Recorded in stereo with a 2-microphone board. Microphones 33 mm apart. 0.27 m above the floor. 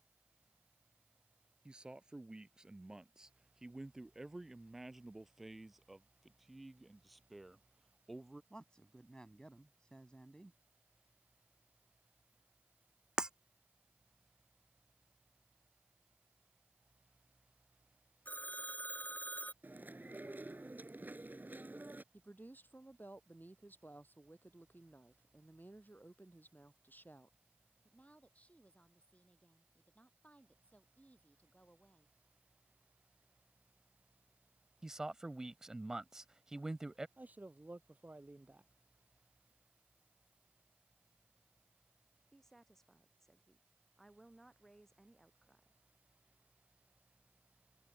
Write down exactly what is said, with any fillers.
He sought for weeks and months. He went through every imaginable phase of fatigue and despair. Over Lots of good men get 'em, says Andy. He produced from a belt beneath his blouse a wicked-looking knife, and the manager opened his mouth to shout. But now that she was on the scene again, he did not find it so easy to go away. He sought for weeks and months. He went through every... I should have looked before I leaned back. Be satisfied, said he. I will not raise any outcry.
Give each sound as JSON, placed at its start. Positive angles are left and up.
{"t": 1.6, "sound": "a man speaking", "side_deg": -30}
{"t": 8.5, "sound": "a man speaking", "side_deg": 30}
{"t": 13.2, "sound": "breaking glass", "side_deg": -20}
{"t": 18.2, "sound": "a phone ringing", "side_deg": 65}
{"t": 19.6, "sound": "chewing", "side_deg": -75}
{"t": 22.1, "sound": "a woman speaking", "side_deg": 75}
{"t": 27.9, "sound": "a woman speaking", "side_deg": 45}
{"t": 34.8, "sound": "a man speaking", "side_deg": -20}
{"t": 37.2, "sound": "a man speaking", "side_deg": -60}
{"t": 42.3, "sound": "a woman speaking", "side_deg": 10}